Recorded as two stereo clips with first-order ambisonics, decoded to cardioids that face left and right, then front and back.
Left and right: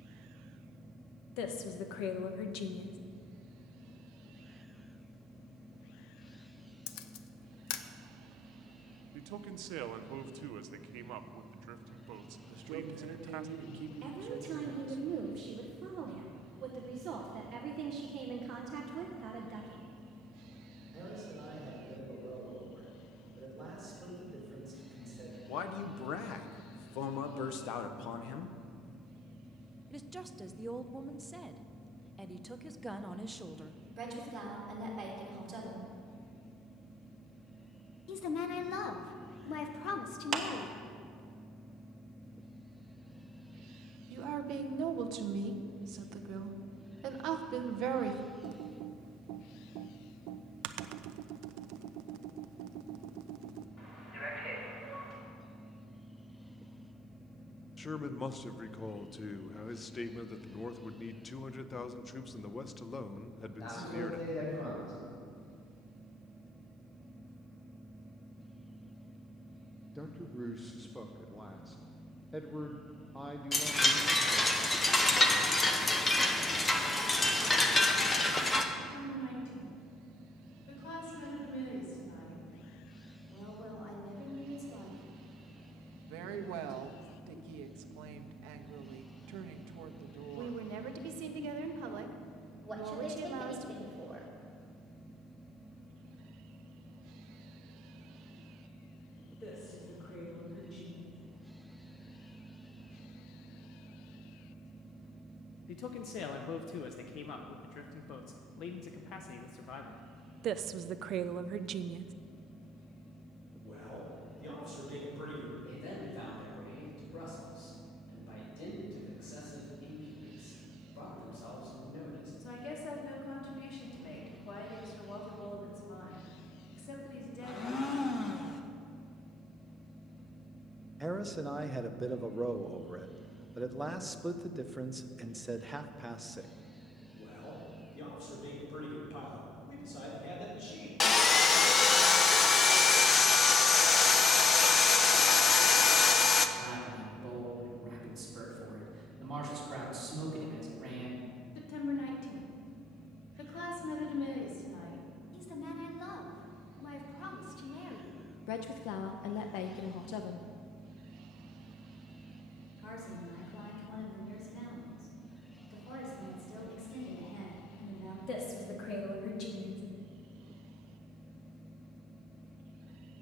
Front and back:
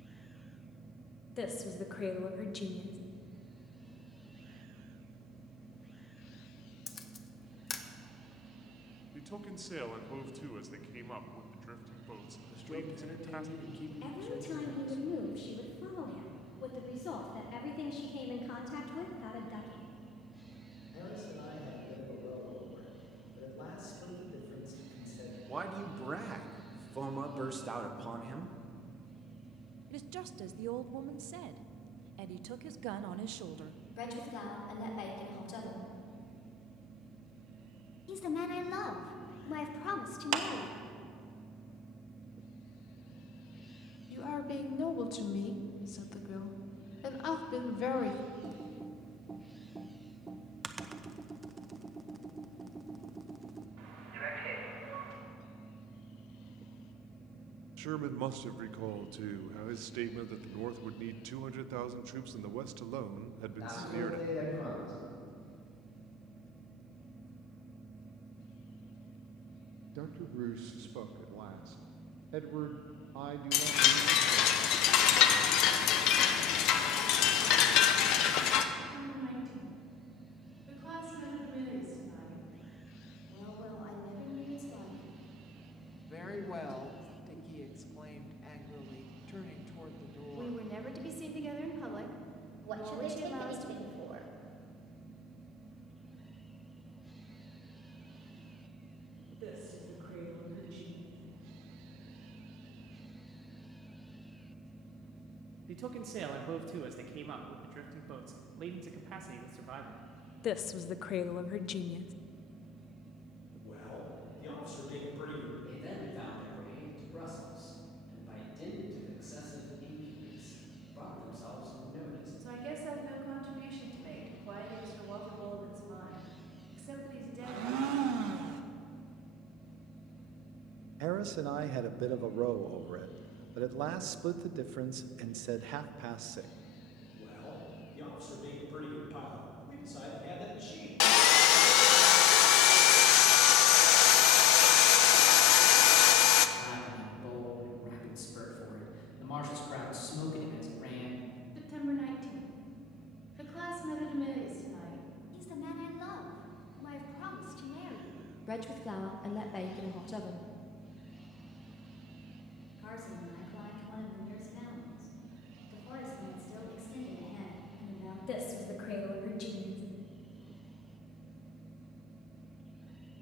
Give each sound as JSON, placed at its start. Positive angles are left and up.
{"t": 1.4, "sound": "a woman speaking", "azimuth_deg": 70, "distance_m": 1.3}
{"t": 6.9, "sound": "a camera shutter", "azimuth_deg": 70, "distance_m": 0.7}
{"t": 9.1, "sound": "a man speaking", "azimuth_deg": -95, "distance_m": 0.8}
{"t": 12.5, "sound": "a man speaking", "azimuth_deg": -75, "distance_m": 1.4}
{"t": 14.0, "sound": "a woman speaking", "azimuth_deg": -40, "distance_m": 1.2}
{"t": 20.9, "sound": "a man speaking", "azimuth_deg": -10, "distance_m": 4.0}
{"t": 25.5, "sound": "a man speaking", "azimuth_deg": 105, "distance_m": 1.0}
{"t": 29.9, "sound": "a woman speaking", "azimuth_deg": -175, "distance_m": 0.6}
{"t": 34.0, "sound": "a woman speaking", "azimuth_deg": -20, "distance_m": 3.0}
{"t": 38.1, "sound": "a woman speaking", "azimuth_deg": 50, "distance_m": 1.1}
{"t": 40.3, "sound": "a clap", "azimuth_deg": -155, "distance_m": 1.0}
{"t": 44.1, "sound": "a woman speaking", "azimuth_deg": -50, "distance_m": 1.1}
{"t": 48.4, "sound": "typing on a keyboard", "azimuth_deg": -105, "distance_m": 0.5}
{"t": 53.8, "sound": "a man speaking", "azimuth_deg": 150, "distance_m": 3.0}
{"t": 57.8, "sound": "a man speaking", "azimuth_deg": 165, "distance_m": 0.6}
{"t": 63.6, "sound": "a man speaking", "azimuth_deg": 35, "distance_m": 6.0}
{"t": 70.0, "sound": "a man speaking", "azimuth_deg": 180, "distance_m": 0.6}
{"t": 73.5, "sound": "a chime", "azimuth_deg": 15, "distance_m": 0.8}
{"t": 78.8, "sound": "a woman speaking", "azimuth_deg": 100, "distance_m": 5.0}
{"t": 83.3, "sound": "a woman speaking", "azimuth_deg": 30, "distance_m": 2.5}
{"t": 86.1, "sound": "a woman speaking", "azimuth_deg": -75, "distance_m": 1.1}
{"t": 90.3, "sound": "a woman speaking", "azimuth_deg": -95, "distance_m": 1.5}
{"t": 92.7, "sound": "a woman speaking", "azimuth_deg": 175, "distance_m": 3.0}
{"t": 99.4, "sound": "a woman speaking", "azimuth_deg": 155, "distance_m": 2.5}
{"t": 105.7, "sound": "a man speaking", "azimuth_deg": 135, "distance_m": 0.8}
{"t": 110.4, "sound": "a woman speaking", "azimuth_deg": -45, "distance_m": 0.5}
{"t": 113.6, "sound": "a man speaking", "azimuth_deg": 25, "distance_m": 6.0}
{"t": 115.6, "sound": "a man speaking", "azimuth_deg": 75, "distance_m": 5.5}
{"t": 122.4, "sound": "a woman speaking", "azimuth_deg": 130, "distance_m": 3.0}
{"t": 127.4, "sound": "a blender", "azimuth_deg": 155, "distance_m": 0.9}
{"t": 131.0, "sound": "a man speaking", "azimuth_deg": -175, "distance_m": 0.7}
{"t": 137.1, "sound": "a man speaking", "azimuth_deg": 50, "distance_m": 4.5}
{"t": 141.0, "sound": "sawing", "azimuth_deg": 20, "distance_m": 0.6}
{"t": 146.6, "sound": "a man speaking", "azimuth_deg": -15, "distance_m": 4.0}
{"t": 151.6, "sound": "a woman speaking", "azimuth_deg": 85, "distance_m": 3.0}
{"t": 155.3, "sound": "a woman speaking", "azimuth_deg": 30, "distance_m": 1.9}
{"t": 158.5, "sound": "a woman speaking", "azimuth_deg": 75, "distance_m": 0.7}
{"t": 162.8, "sound": "a woman speaking", "azimuth_deg": 40, "distance_m": 4.0}
{"t": 168.3, "sound": "a woman speaking", "azimuth_deg": 40, "distance_m": 1.8}